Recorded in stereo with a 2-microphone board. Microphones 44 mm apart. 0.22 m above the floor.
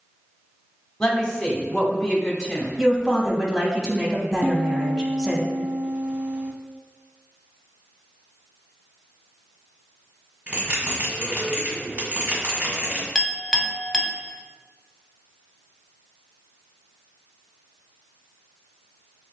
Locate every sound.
1.0 s a woman speaking: 15° left (ahead or behind), 1.3 m
2.8 s a woman speaking: 10° right (ahead or behind), 1.0 m
4.4 s a piano: 40° right (ahead or behind), 0.6 m
10.5 s a bell: 30° right (ahead or behind), 1.8 m
13.2 s a clink: 10° left (ahead or behind), 0.5 m